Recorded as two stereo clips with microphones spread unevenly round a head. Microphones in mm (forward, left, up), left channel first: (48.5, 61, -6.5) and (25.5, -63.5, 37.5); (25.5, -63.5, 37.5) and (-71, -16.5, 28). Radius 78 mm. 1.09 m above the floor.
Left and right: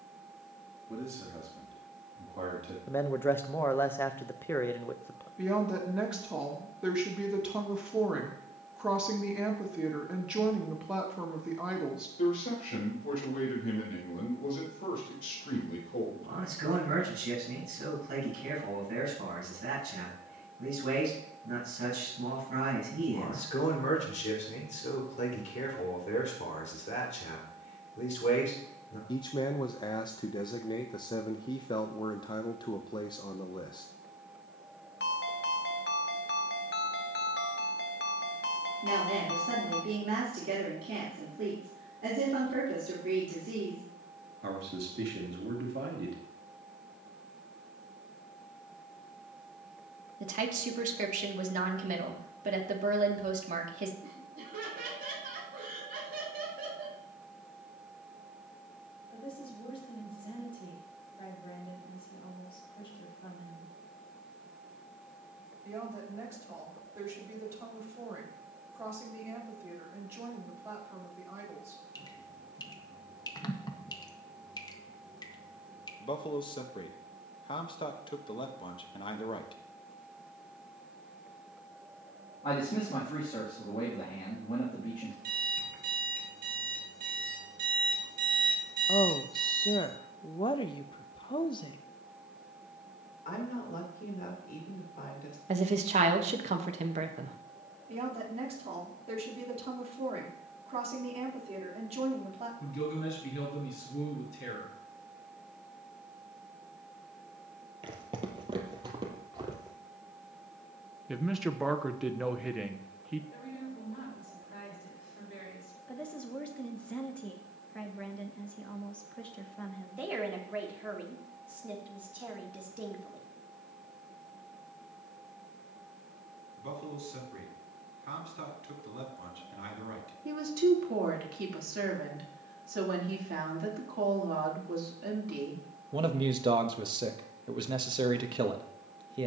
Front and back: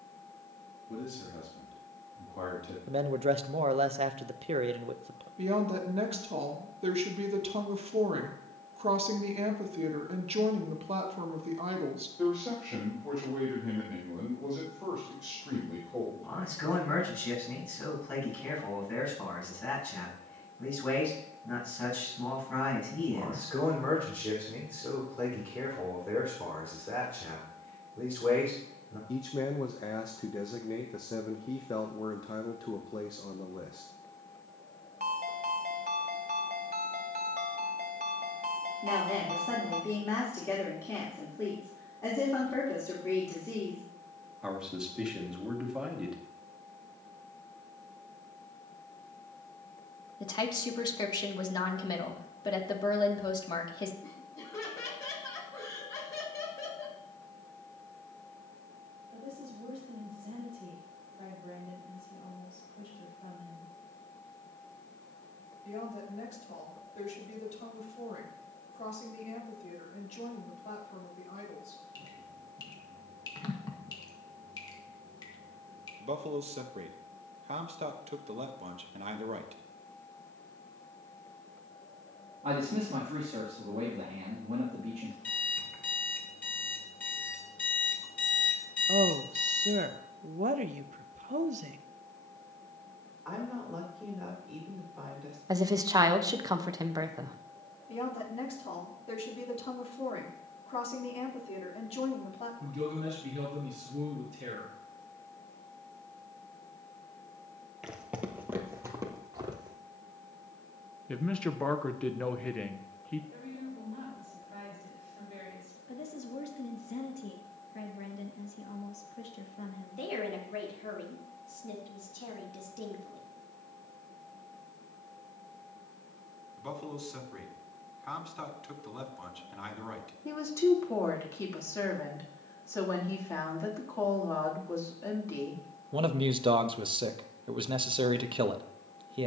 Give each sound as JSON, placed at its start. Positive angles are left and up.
{"t": 0.9, "sound": "a man speaking", "azimuth_deg": -25, "distance_m": 3.0}
{"t": 2.9, "sound": "a man speaking", "azimuth_deg": 145, "distance_m": 0.7}
{"t": 5.4, "sound": "a woman speaking", "azimuth_deg": 170, "distance_m": 1.8}
{"t": 12.2, "sound": "a man speaking", "azimuth_deg": 70, "distance_m": 5.5}
{"t": 16.2, "sound": "a man speaking", "azimuth_deg": -95, "distance_m": 7.0}
{"t": 23.1, "sound": "a man speaking", "azimuth_deg": 50, "distance_m": 4.5}
{"t": 29.1, "sound": "a man speaking", "azimuth_deg": 35, "distance_m": 0.7}
{"t": 35.0, "sound": "a ringtone", "azimuth_deg": 105, "distance_m": 0.7}
{"t": 38.8, "sound": "a woman speaking", "azimuth_deg": -90, "distance_m": 3.5}
{"t": 44.4, "sound": "a man speaking", "azimuth_deg": -125, "distance_m": 2.0}
{"t": 50.2, "sound": "a woman speaking", "azimuth_deg": -75, "distance_m": 2.5}
{"t": 54.0, "sound": "laughter", "azimuth_deg": -85, "distance_m": 7.0}
{"t": 59.1, "sound": "a woman speaking", "azimuth_deg": 35, "distance_m": 4.5}
{"t": 65.6, "sound": "a woman speaking", "azimuth_deg": -30, "distance_m": 5.0}
{"t": 72.0, "sound": "dripping", "azimuth_deg": 30, "distance_m": 1.4}
{"t": 76.0, "sound": "a man speaking", "azimuth_deg": 130, "distance_m": 1.1}
{"t": 82.4, "sound": "a man speaking", "azimuth_deg": 120, "distance_m": 2.5}
{"t": 85.2, "sound": "an alarm clock", "azimuth_deg": -100, "distance_m": 4.5}
{"t": 88.9, "sound": "a woman speaking", "azimuth_deg": 140, "distance_m": 0.5}
{"t": 93.2, "sound": "a woman speaking", "azimuth_deg": 65, "distance_m": 3.0}
{"t": 95.5, "sound": "a woman speaking", "azimuth_deg": -155, "distance_m": 1.1}
{"t": 97.9, "sound": "a woman speaking", "azimuth_deg": -55, "distance_m": 3.5}
{"t": 102.6, "sound": "a man speaking", "azimuth_deg": 120, "distance_m": 5.5}
{"t": 107.8, "sound": "footsteps", "azimuth_deg": -120, "distance_m": 1.7}
{"t": 111.1, "sound": "a man speaking", "azimuth_deg": 55, "distance_m": 0.7}
{"t": 113.3, "sound": "a woman speaking", "azimuth_deg": 110, "distance_m": 6.0}
{"t": 115.9, "sound": "a woman speaking", "azimuth_deg": 5, "distance_m": 1.9}
{"t": 120.0, "sound": "a woman speaking", "azimuth_deg": -20, "distance_m": 3.0}
{"t": 126.6, "sound": "a man speaking", "azimuth_deg": -115, "distance_m": 3.5}
{"t": 130.2, "sound": "a woman speaking", "azimuth_deg": -90, "distance_m": 3.0}
{"t": 135.9, "sound": "a man speaking", "azimuth_deg": -165, "distance_m": 0.9}